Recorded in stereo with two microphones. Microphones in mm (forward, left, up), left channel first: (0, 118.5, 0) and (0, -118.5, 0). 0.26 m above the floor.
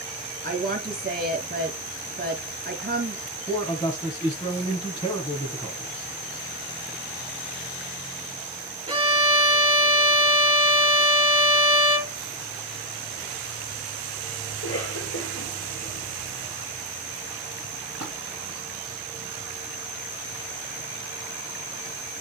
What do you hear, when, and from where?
0.4 s a woman speaking: 40° right (ahead or behind), 3.5 m
3.5 s a man speaking: 20° left (ahead or behind), 2 m
8.9 s a violin: 20° right (ahead or behind), 3 m
14.5 s a cough: 75° left (ahead or behind), 5.5 m
18.0 s a splash: 75° left (ahead or behind), 8 m